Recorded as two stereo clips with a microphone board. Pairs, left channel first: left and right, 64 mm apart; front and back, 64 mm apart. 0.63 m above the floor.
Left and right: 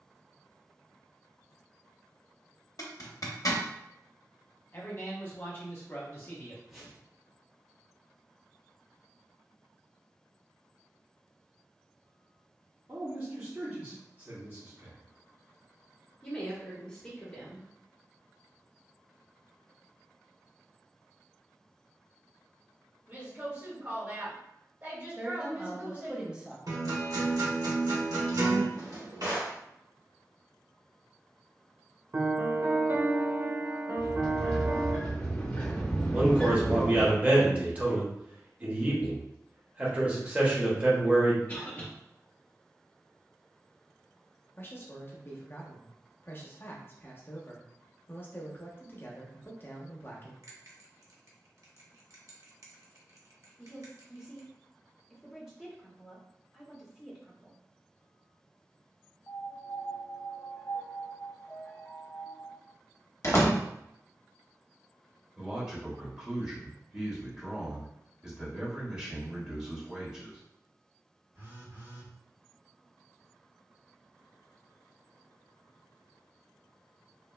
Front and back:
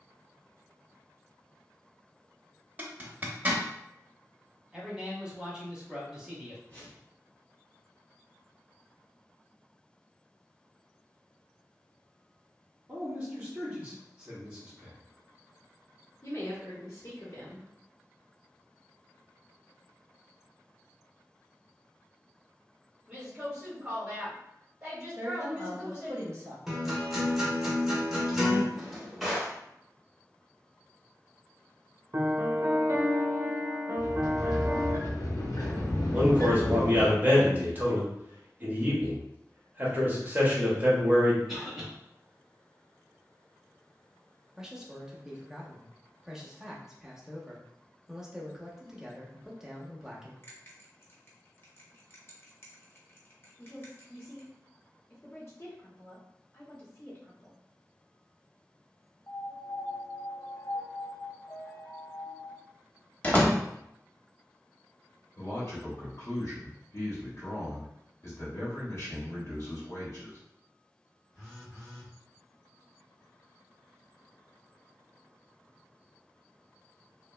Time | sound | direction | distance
2.8 | a zipper | 115° left | 0.6 m
4.7 | a man speaking | 110° left | 0.9 m
6.7 | a whoosh | 5° right | 1.2 m
12.9 | a man speaking | 130° right | 1.4 m
16.2 | a woman speaking | 20° left | 0.9 m
23.1 | a woman speaking | 120° right | 1.2 m
25.2 | a woman speaking | 160° right | 0.8 m
26.7 | a guitar | 95° right | 1.0 m
28.7 | a drawer | 95° right | 1.1 m
32.1 | a piano | 135° right | 0.5 m
34.0 | a sliding door | 25° left | 0.9 m
36.1 | a man speaking | 140° right | 0.9 m
41.5 | a cough | 95° left | 1.0 m
44.6 | a man speaking | 105° left | 0.7 m
50.4 | a bell | 55° right | 0.7 m
53.6 | a woman speaking | 15° right | 1.0 m
59.3 | a piano | 25° left | 0.9 m
63.2 | a door slam | 60° left | 0.7 m
65.4 | a man speaking | 15° right | 1.1 m
71.3 | a phone buzzing | 85° right | 1.6 m